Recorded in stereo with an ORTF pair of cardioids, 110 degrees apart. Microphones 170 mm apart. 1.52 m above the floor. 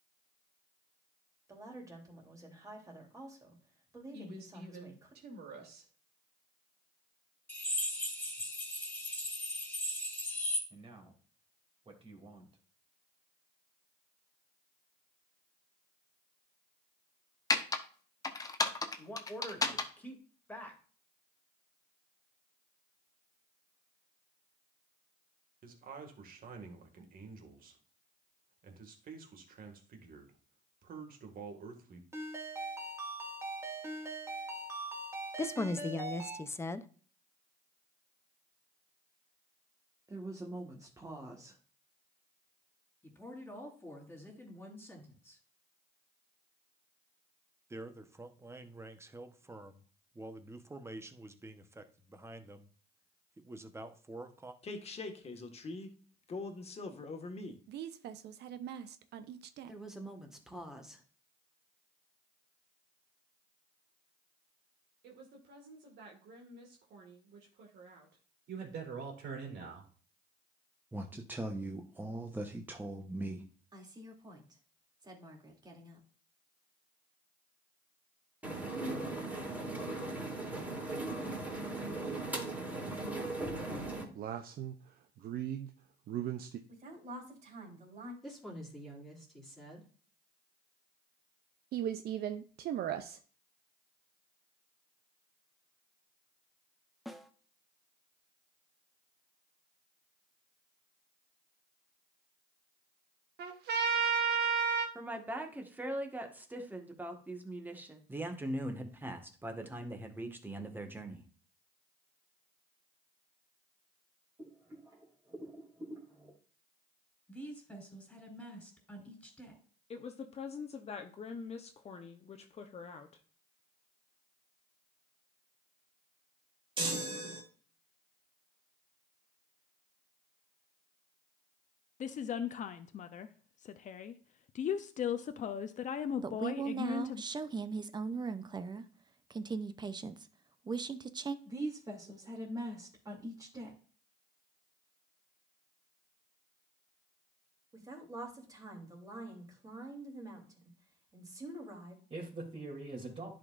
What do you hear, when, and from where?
1.5 s a woman speaking: 20° right, 3 m
4.1 s a woman speaking: 60° right, 3 m
7.5 s a drill: 10° left, 4 m
10.7 s a man speaking: 30° right, 3 m
17.5 s typing on a keyboard: 20° left, 1.0 m
19.0 s a man speaking: 10° left, 2.5 m
25.6 s a man speaking: 55° right, 2 m
32.1 s a ringtone: 15° right, 2 m
35.4 s a woman speaking: 15° left, 0.7 m
40.1 s a woman speaking: 15° right, 1.6 m
43.0 s a woman speaking: 10° left, 4 m
47.7 s a man speaking: 15° right, 1.0 m
54.6 s a man speaking: 35° left, 1.7 m
57.7 s a woman speaking: 70° right, 0.8 m
59.7 s a woman speaking: straight ahead, 1.6 m
65.0 s a woman speaking: 65° right, 1.9 m
68.5 s a man speaking: 70° right, 3.5 m
70.9 s a man speaking: 10° right, 0.9 m
73.7 s a woman speaking: 20° right, 2.5 m
78.4 s dishes clattering: 10° right, 3.5 m
84.2 s a man speaking: 55° right, 0.7 m
86.7 s a woman speaking: 40° right, 4 m
88.2 s a woman speaking: 5° left, 3 m
91.7 s a woman speaking: 60° right, 0.6 m
97.0 s a snare drum: straight ahead, 0.8 m
103.4 s a trumpet: 70° right, 1.6 m
105.0 s a woman speaking: 10° right, 1.6 m
108.1 s a man speaking: 10° right, 1.6 m
114.4 s boiling: 20° right, 3 m
117.3 s a woman speaking: 10° left, 4 m
119.9 s a woman speaking: 35° left, 0.9 m
126.8 s a chime: 25° right, 2.5 m
132.0 s a woman speaking: 45° left, 0.7 m
136.2 s a woman speaking: 25° right, 0.7 m
141.4 s a woman speaking: 20° right, 3 m
147.7 s a woman speaking: 20° right, 3.5 m
152.1 s a man speaking: 35° right, 3 m